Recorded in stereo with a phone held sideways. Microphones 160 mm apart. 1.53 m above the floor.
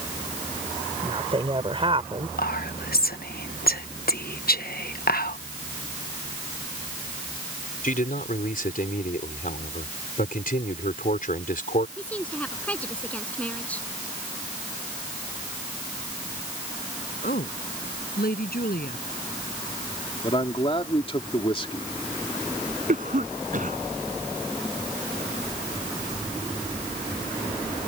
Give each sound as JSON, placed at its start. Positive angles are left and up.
{"t": 1.0, "sound": "a woman speaking", "side_deg": -35}
{"t": 2.4, "sound": "whispering", "side_deg": 70}
{"t": 7.8, "sound": "a man speaking", "side_deg": 60}
{"t": 12.0, "sound": "a woman speaking", "side_deg": 10}
{"t": 17.2, "sound": "a woman speaking", "side_deg": 70}
{"t": 20.2, "sound": "a man speaking", "side_deg": 35}
{"t": 22.9, "sound": "a cough", "side_deg": -55}